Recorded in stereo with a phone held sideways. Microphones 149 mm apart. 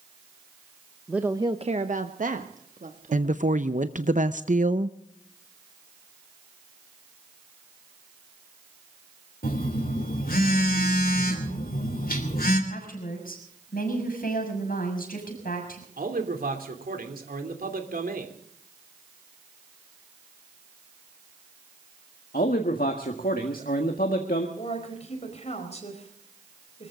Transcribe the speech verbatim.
Little he'll care about that, Bluff told And before you went to the Bastille? Afterwards, many who failed in the mines drifted back to... All LibriVox recordings are in the public domain. All LibriVox recordings are in the public domain. Or I could keep accounts if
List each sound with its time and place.
1.1 s a woman speaking: 5° right (ahead or behind), 1.0 m; by 3.4 s 55° right (ahead or behind), 2.5 m
3.1 s a woman speaking: 60° right (ahead or behind), 0.5 m
9.4 s a phone buzzing: 80° left, 3 m
12.7 s a woman speaking: 75° left (ahead or behind), 6 m
16.0 s a man speaking: 80° right, 3 m
22.3 s a man speaking: 75° left (ahead or behind), 1.6 m
24.6 s a woman speaking: 45° left (ahead or behind), 4.5 m